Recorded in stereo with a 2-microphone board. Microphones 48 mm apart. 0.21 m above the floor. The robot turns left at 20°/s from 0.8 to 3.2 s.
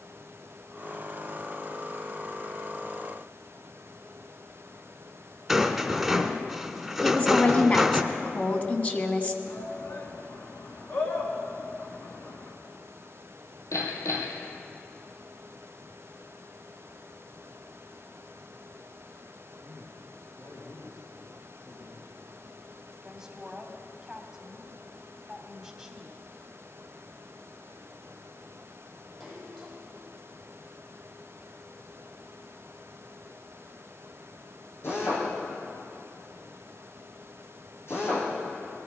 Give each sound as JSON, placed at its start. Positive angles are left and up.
{"t": 5.5, "sound": "a rattle", "side_deg": -5, "distance_m": 1.0}
{"t": 7.0, "sound": "a woman speaking", "side_deg": 30, "distance_m": 1.5}
{"t": 9.4, "sound": "a shout", "side_deg": 55, "distance_m": 3.0}
{"t": 13.7, "sound": "hammering", "side_deg": 75, "distance_m": 1.9}
{"t": 19.6, "sound": "a man speaking", "side_deg": 70, "distance_m": 4.0}
{"t": 23.0, "sound": "a woman speaking", "side_deg": -10, "distance_m": 1.6}
{"t": 29.2, "sound": "a splash", "side_deg": 5, "distance_m": 6.5}
{"t": 34.8, "sound": "a drill", "side_deg": 55, "distance_m": 5.5}